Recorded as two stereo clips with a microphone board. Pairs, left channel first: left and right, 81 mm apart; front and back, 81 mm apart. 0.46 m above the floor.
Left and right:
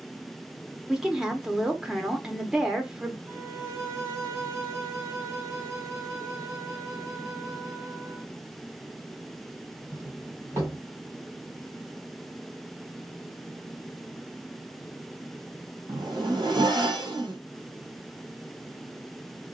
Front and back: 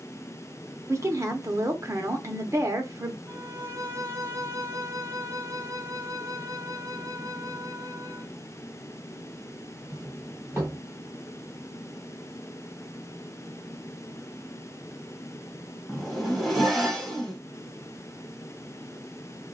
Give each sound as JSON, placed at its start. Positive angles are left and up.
{"t": 0.9, "sound": "a woman speaking", "azimuth_deg": -165, "distance_m": 0.9}
{"t": 3.3, "sound": "a violin", "azimuth_deg": -140, "distance_m": 1.0}
{"t": 9.9, "sound": "a doorbell", "azimuth_deg": -125, "distance_m": 2.5}
{"t": 15.9, "sound": "a zipper", "azimuth_deg": -95, "distance_m": 1.4}